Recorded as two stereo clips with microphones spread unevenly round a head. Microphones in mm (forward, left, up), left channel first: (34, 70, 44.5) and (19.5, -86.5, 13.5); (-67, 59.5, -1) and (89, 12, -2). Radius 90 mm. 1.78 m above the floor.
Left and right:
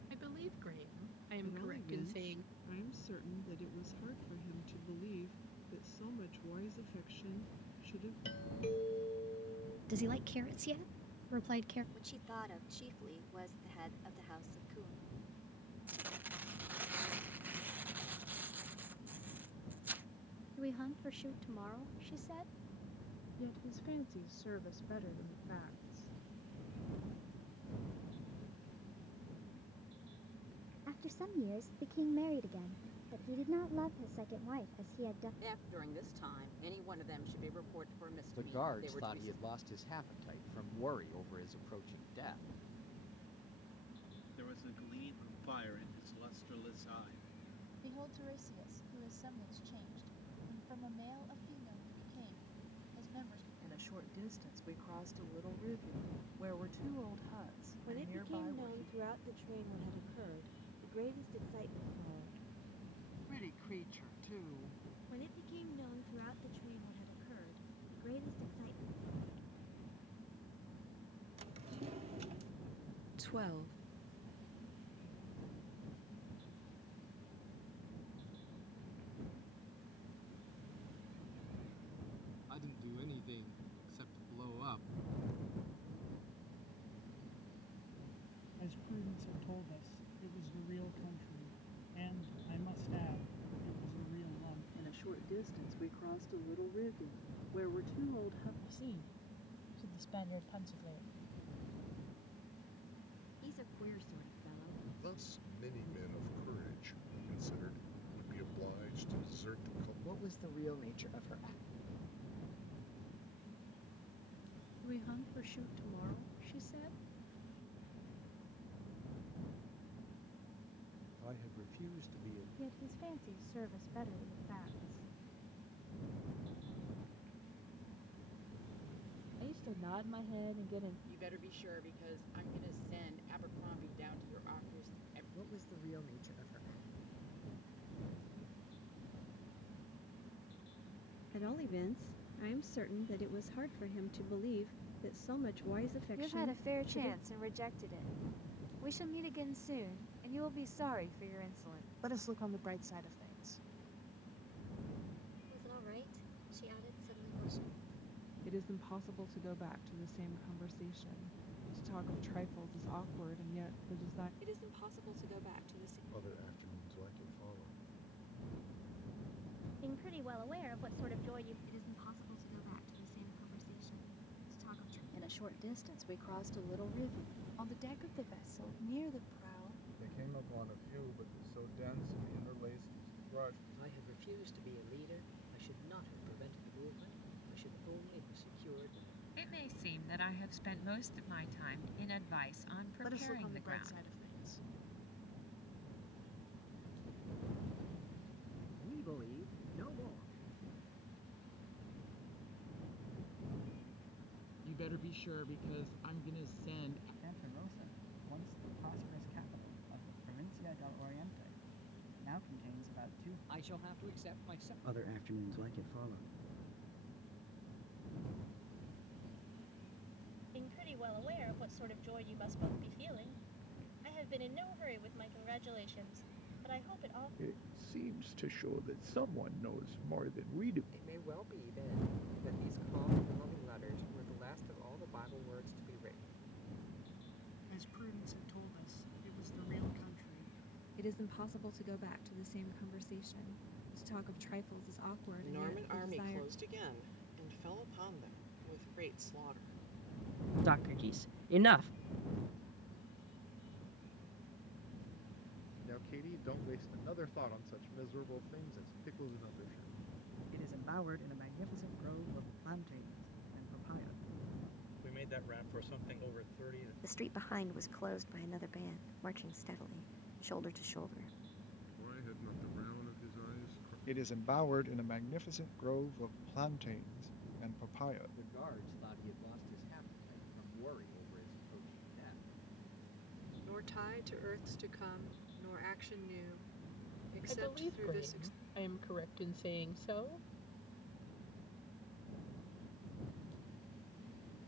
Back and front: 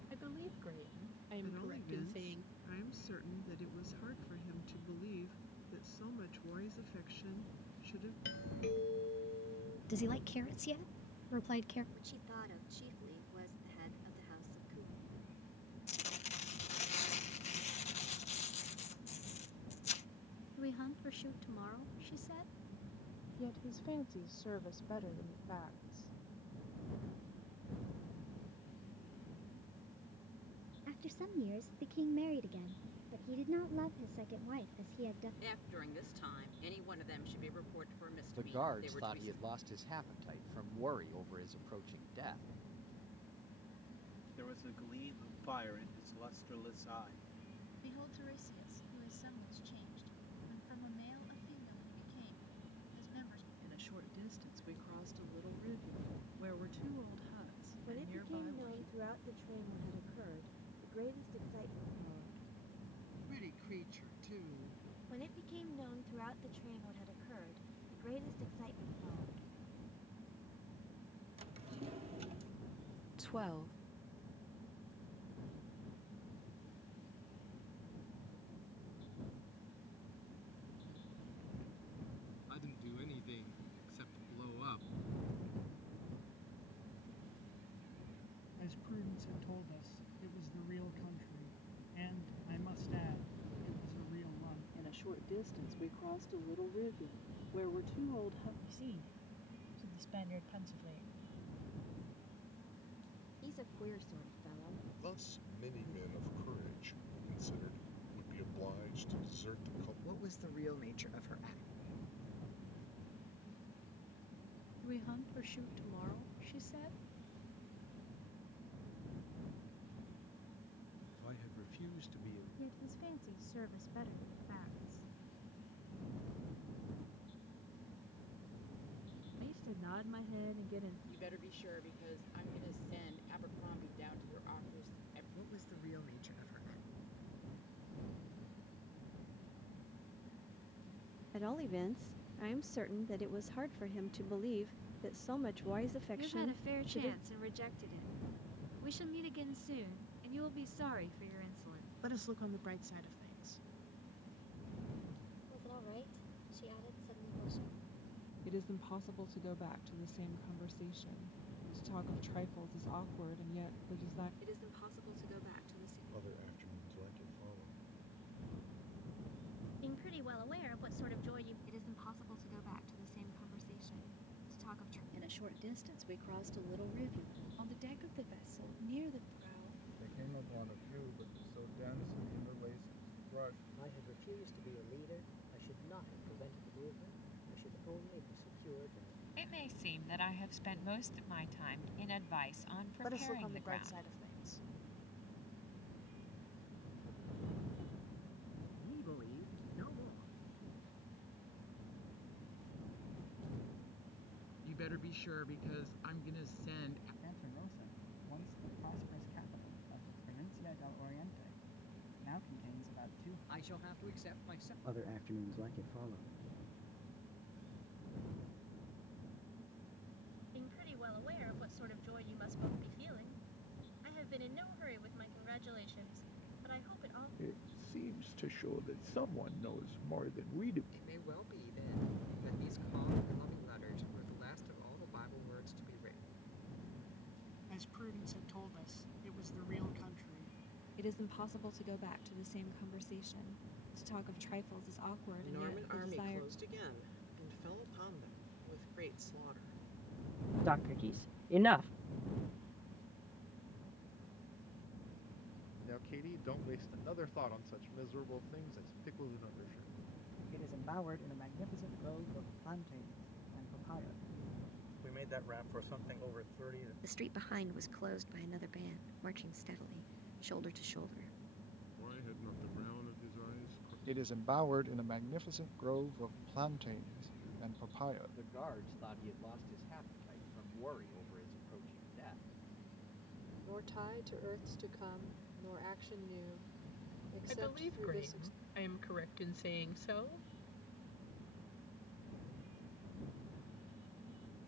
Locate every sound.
0.1 s a woman speaking: 95° right; by 2.4 s 65° right
1.4 s a woman speaking: 140° left
8.2 s a doorbell: 145° left
9.9 s a woman speaking: 145° right
11.9 s a woman speaking: 5° right
15.9 s tearing paper: 175° left
20.6 s a woman speaking: 175° left
23.4 s a woman speaking: 100° left
30.9 s a woman speaking: 15° right
35.4 s a woman speaking: 170° right
38.4 s a man speaking: 40° left
44.4 s a man speaking: 90° left
47.8 s a woman speaking: 165° right
53.6 s a woman speaking: 20° right
57.9 s a woman speaking: 60° right
63.3 s a woman speaking: 5° left
65.1 s a woman speaking: 80° left
71.4 s a drawer: 45° right
73.2 s a woman speaking: 100° right
82.5 s a man speaking: 165° right
88.6 s a man speaking: 135° left
94.8 s a woman speaking: 115° left
98.6 s a woman speaking: 25° left
103.4 s a woman speaking: 95° left
105.0 s a man speaking: 115° left
110.0 s a man speaking: 145° left
114.8 s a woman speaking: 125° left
121.1 s a man speaking: 170° right
122.6 s a woman speaking: 170° left
129.4 s a woman speaking: 35° right
131.1 s a woman speaking: 145° right
135.3 s a man speaking: 155° left
141.3 s a woman speaking: 75° left
146.2 s a woman speaking: 20° right
152.0 s a woman speaking: 20° right
155.5 s a woman speaking: 135° right
158.4 s a woman speaking: 150° left
164.4 s a woman speaking: 45° right
166.1 s a man speaking: 30° left
169.8 s a woman speaking: straight behind
171.7 s a woman speaking: 80° left
175.1 s a woman speaking: 20° left
177.6 s a woman speaking: 15° left
180.0 s a man speaking: 65° right
183.7 s a man speaking: 120° right
189.4 s a woman speaking: 120° left
193.0 s a woman speaking: 90° left
198.7 s a man speaking: 170° left
204.7 s a woman speaking: 145° left
207.2 s a man speaking: 145° right
213.5 s a man speaking: 150° right
214.8 s a man speaking: 90° right
220.5 s a woman speaking: 50° right
227.4 s a man speaking: 140° right
230.9 s a man speaking: 175° right
237.7 s a man speaking: 75° left
241.0 s a woman speaking: 120° left
245.4 s a woman speaking: 55° right
250.7 s a man speaking: 100° right
255.8 s a man speaking: 125° left
260.5 s a man speaking: 125° right
265.0 s a man speaking: 55° left
267.0 s a woman speaking: 10° left
272.0 s a man speaking: 120° left
274.1 s a man speaking: 40° left
278.4 s a man speaking: 85° left
283.6 s a woman speaking: 85° right
287.5 s a woman speaking: 150° left